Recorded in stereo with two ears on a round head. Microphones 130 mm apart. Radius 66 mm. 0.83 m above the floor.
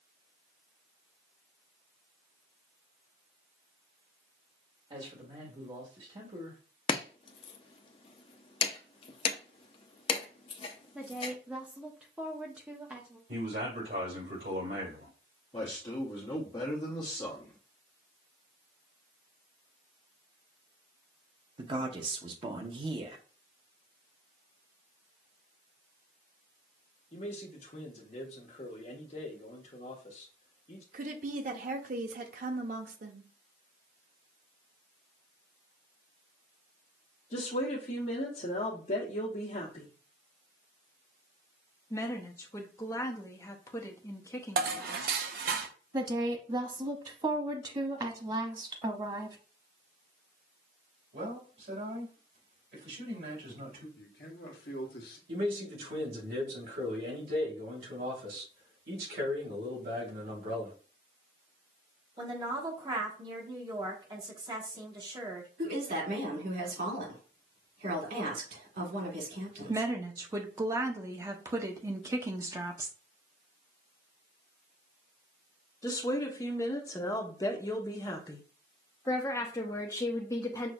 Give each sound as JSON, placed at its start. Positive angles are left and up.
{"t": 4.9, "sound": "a man speaking", "side_deg": -35, "distance_m": 1.4}
{"t": 6.9, "sound": "chopping", "side_deg": 35, "distance_m": 0.6}
{"t": 10.9, "sound": "a woman speaking", "side_deg": -10, "distance_m": 0.8}
{"t": 13.3, "sound": "a man speaking", "side_deg": -80, "distance_m": 3.5}
{"t": 15.5, "sound": "a man speaking", "side_deg": 30, "distance_m": 1.3}
{"t": 21.6, "sound": "a man speaking", "side_deg": -35, "distance_m": 0.7}
{"t": 27.1, "sound": "a man speaking", "side_deg": 45, "distance_m": 1.2}
{"t": 30.9, "sound": "a woman speaking", "side_deg": -55, "distance_m": 0.7}
{"t": 37.3, "sound": "a woman speaking", "side_deg": 45, "distance_m": 1.3}
{"t": 41.9, "sound": "a woman speaking", "side_deg": 20, "distance_m": 0.8}
{"t": 44.6, "sound": "dishes clattering", "side_deg": -65, "distance_m": 0.5}
{"t": 45.9, "sound": "a woman speaking", "side_deg": -25, "distance_m": 0.8}
{"t": 51.1, "sound": "a man speaking", "side_deg": -75, "distance_m": 3.0}
{"t": 54.0, "sound": "a man speaking", "side_deg": 70, "distance_m": 1.3}
{"t": 55.3, "sound": "a man speaking", "side_deg": -65, "distance_m": 1.9}
{"t": 62.2, "sound": "a woman speaking", "side_deg": -25, "distance_m": 1.0}
{"t": 65.6, "sound": "a woman speaking", "side_deg": -60, "distance_m": 1.8}
{"t": 69.7, "sound": "a woman speaking", "side_deg": -20, "distance_m": 0.6}
{"t": 75.8, "sound": "a woman speaking", "side_deg": 20, "distance_m": 0.7}
{"t": 79.1, "sound": "a woman speaking", "side_deg": 20, "distance_m": 0.7}